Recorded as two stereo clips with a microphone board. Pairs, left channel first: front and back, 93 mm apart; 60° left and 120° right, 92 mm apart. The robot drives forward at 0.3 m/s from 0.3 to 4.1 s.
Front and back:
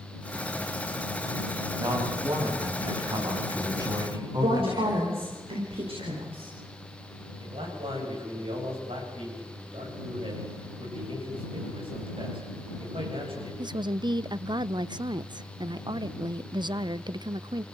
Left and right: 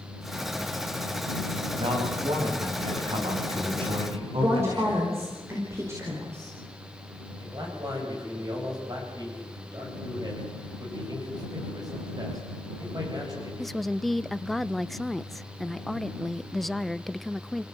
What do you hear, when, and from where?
1.8 s a man speaking: 135° right, 8 m; by 5.1 s 140° right, 8.5 m
4.3 s a woman speaking: 175° left, 5 m
7.4 s a man speaking: 170° right, 8.5 m
13.6 s a woman speaking: 150° left, 0.6 m